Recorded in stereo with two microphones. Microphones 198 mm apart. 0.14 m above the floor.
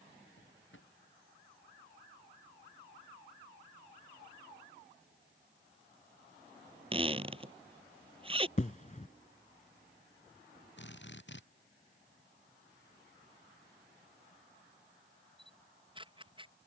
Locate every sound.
0.4 s a drawer: 80° left
6.9 s a squeak: 30° right (ahead or behind)
8.6 s an explosion: 40° left (ahead or behind)
10.8 s a drill: 65° left (ahead or behind)
15.4 s a camera shutter: 25° right (ahead or behind)